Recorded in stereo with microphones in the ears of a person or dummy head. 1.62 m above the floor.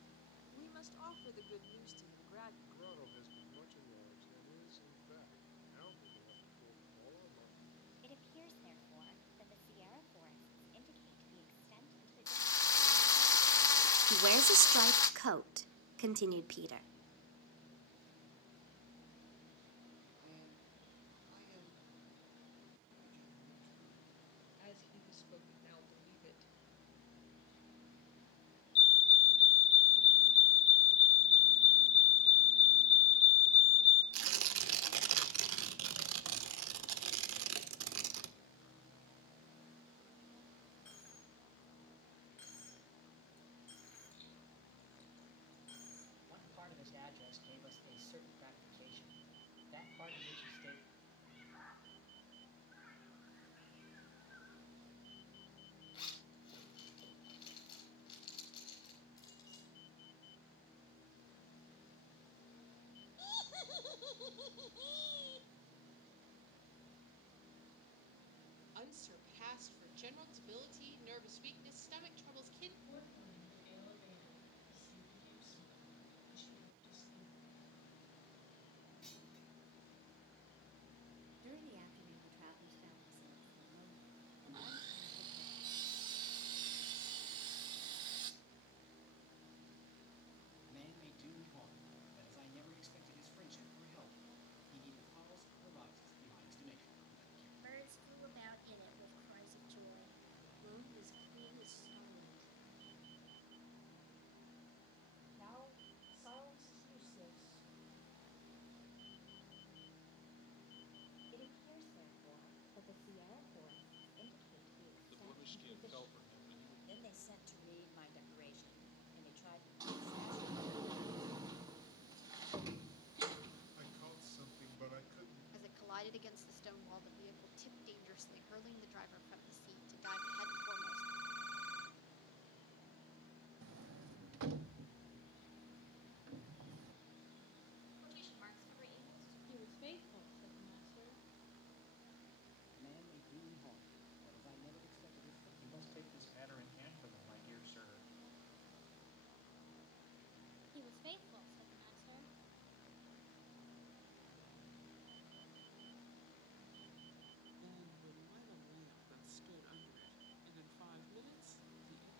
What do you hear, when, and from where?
0.5 s a woman speaking: 80° left, 0.9 m
2.6 s a man speaking: 75° left (ahead or behind), 1.1 m
8.0 s a woman speaking: 10° left (ahead or behind), 1.0 m
12.3 s a drill: 20° left (ahead or behind), 0.8 m
14.1 s a woman speaking: 70° right (ahead or behind), 0.6 m
20.2 s a man speaking: 50° right (ahead or behind), 4 m
24.6 s a woman speaking: 45° left (ahead or behind), 1.8 m
28.8 s a fire alarm: 70° left (ahead or behind), 1.7 m
34.1 s tearing paper: 80° right, 1.4 m
40.9 s a dropped coin: 5° left (ahead or behind), 2 m
46.3 s a man speaking: 15° right (ahead or behind), 3 m
49.8 s a cat meowing: centre (ahead or behind), 1.1 m
55.9 s a zipper: 30° left (ahead or behind), 5.5 m
59.2 s a clink: 25° left (ahead or behind), 5.5 m
63.2 s laughter: 20° left (ahead or behind), 0.9 m
68.8 s a woman speaking: 45° right (ahead or behind), 1.9 m
72.8 s a woman speaking: 60° left (ahead or behind), 9 m
79.0 s a clunk: 5° left (ahead or behind), 4.5 m
81.4 s a woman speaking: 45° right (ahead or behind), 1.0 m
84.5 s sawing: 20° right (ahead or behind), 0.6 m
90.7 s a man speaking: 5° left (ahead or behind), 3.5 m
97.6 s a woman speaking: 70° right (ahead or behind), 1.3 m
100.6 s a woman speaking: 50° right (ahead or behind), 1.1 m
105.4 s a woman speaking: 5° right (ahead or behind), 1.8 m
111.3 s a woman speaking: 30° left (ahead or behind), 2 m
115.1 s a man speaking: 35° left (ahead or behind), 1.1 m
116.9 s a woman speaking: 45° left (ahead or behind), 1.8 m
119.8 s a sliding door: 20° right (ahead or behind), 0.8 m
123.8 s a man speaking: 55° right (ahead or behind), 3 m
125.5 s a woman speaking: 80° left, 0.8 m
130.0 s a phone ringing: 10° right (ahead or behind), 0.5 m
133.6 s a sliding door: 70° right (ahead or behind), 0.6 m
138.0 s a woman speaking: 65° left (ahead or behind), 5.5 m
139.5 s a woman speaking: 40° left (ahead or behind), 1.3 m
142.8 s a man speaking: 15° left (ahead or behind), 0.8 m
145.6 s a man speaking: 10° left (ahead or behind), 3.5 m
150.7 s a woman speaking: 20° right (ahead or behind), 0.9 m
157.6 s a woman speaking: 70° right (ahead or behind), 1.1 m